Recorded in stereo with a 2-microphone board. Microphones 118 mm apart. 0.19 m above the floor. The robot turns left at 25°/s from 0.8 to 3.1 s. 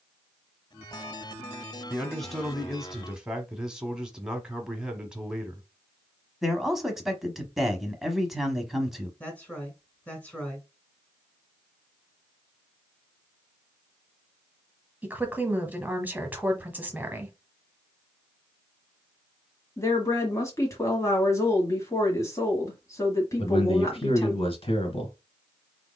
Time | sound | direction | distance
1.9 | a man speaking | 5° left (ahead or behind) | 1.0 m
6.4 | a man speaking | centre (ahead or behind) | 1.2 m
9.2 | a man speaking | 10° left (ahead or behind) | 2 m
15.0 | a woman speaking | 15° right (ahead or behind) | 1.1 m
19.8 | a woman speaking | 25° left (ahead or behind) | 1.5 m
23.4 | a man speaking | 50° left (ahead or behind) | 1.8 m